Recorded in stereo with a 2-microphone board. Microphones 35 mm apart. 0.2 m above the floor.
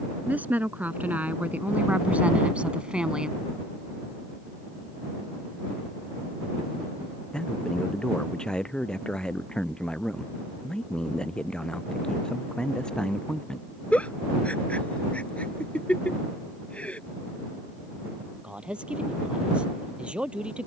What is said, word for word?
Miss Meadowcroft and I were the only representatives of the family. That opening of the door, which I had heard after I had returned to my room, might mean that he had gone out to keep some clandestine appointment. God has given you eyes. It is your duty to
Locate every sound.
0.3 s a woman speaking: 55° right (ahead or behind); by 3.3 s 20° right (ahead or behind)
7.3 s a man speaking: 25° left (ahead or behind)
13.9 s a giggle: 40° left (ahead or behind)
18.4 s a man speaking: 30° right (ahead or behind)